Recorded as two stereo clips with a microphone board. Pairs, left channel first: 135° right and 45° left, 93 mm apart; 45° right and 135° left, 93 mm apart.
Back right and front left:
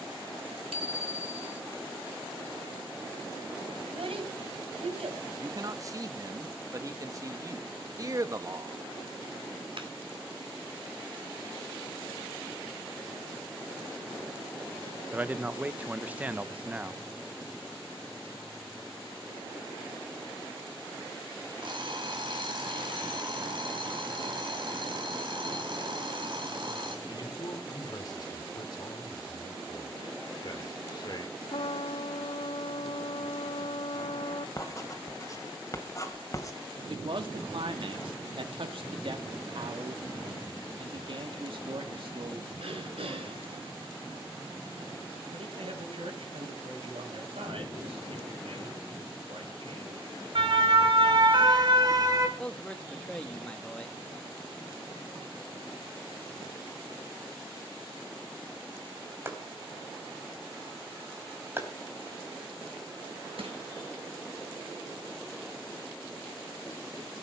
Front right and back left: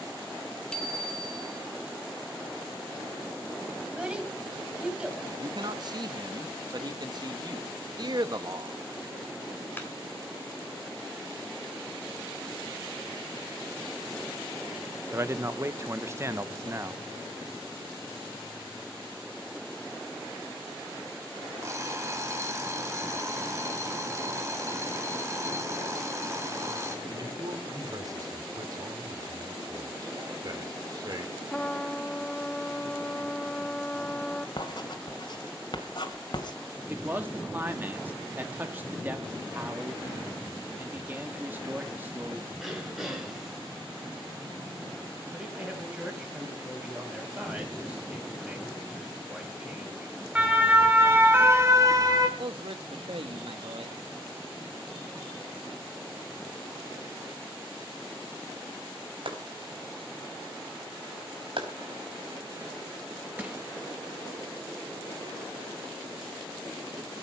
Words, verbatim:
You cannot see him, but he can see you. Fear the law. But I did not wait to understand all this now. It was the climax that touched the depths of Howard's being and began to restore his soul to peace. At least they have the church and the clergy on their side. Those words betray you, my boy.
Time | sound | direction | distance
0.7 | a bicycle bell | 35° left | 2.5 m
3.9 | a child speaking | 55° left | 3.5 m
5.4 | a man speaking | 95° left | 1.1 m
9.8 | a clap | 25° left | 3 m
15.1 | a man speaking | 105° left | 0.8 m
21.6 | an alarm clock | 75° left | 2.5 m
27.1 | a man speaking | 175° right | 3 m
31.5 | a trumpet | 125° right | 0.5 m
34.6 | writing | 80° right | 2 m
36.9 | a man speaking | 65° left | 1.9 m
42.6 | throat clearing | 50° left | 3.5 m
45.3 | a man speaking | 60° left | 5.5 m
50.4 | a siren | 60° left | 3 m
52.4 | a man speaking | 145° left | 1.1 m
59.2 | chopping | 110° left | 3.5 m
63.4 | crushing | 65° left | 6.5 m